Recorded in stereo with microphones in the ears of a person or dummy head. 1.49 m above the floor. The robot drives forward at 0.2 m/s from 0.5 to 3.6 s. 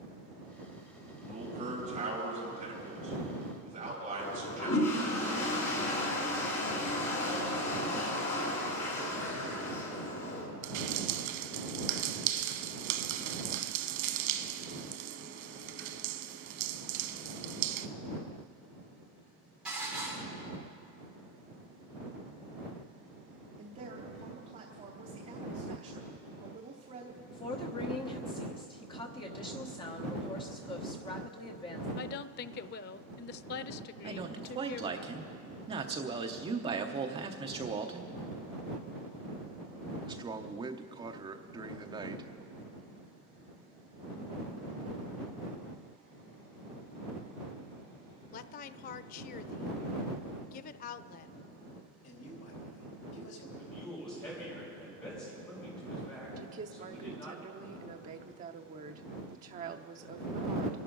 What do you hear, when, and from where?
1.3 s a man speaking: 35° right (ahead or behind), 6.5 m; by 5.2 s 30° right (ahead or behind), 7 m
4.2 s a toilet flushing: 45° left (ahead or behind), 2.5 m
10.6 s dripping: 70° right (ahead or behind), 0.8 m
19.6 s dishes clattering: centre (ahead or behind), 3.5 m
23.6 s a woman speaking: 35° right (ahead or behind), 0.9 m
27.3 s a woman speaking: 30° left (ahead or behind), 1.1 m
32.0 s a woman speaking: 55° left (ahead or behind), 0.5 m
34.0 s a man speaking: 25° right (ahead or behind), 0.8 m
40.0 s a man speaking: 25° right (ahead or behind), 0.8 m
48.3 s a woman speaking: 45° left (ahead or behind), 0.5 m
52.0 s a man speaking: 80° left, 3.5 m
53.6 s a man speaking: 30° left (ahead or behind), 6.5 m
56.4 s a woman speaking: 35° right (ahead or behind), 0.6 m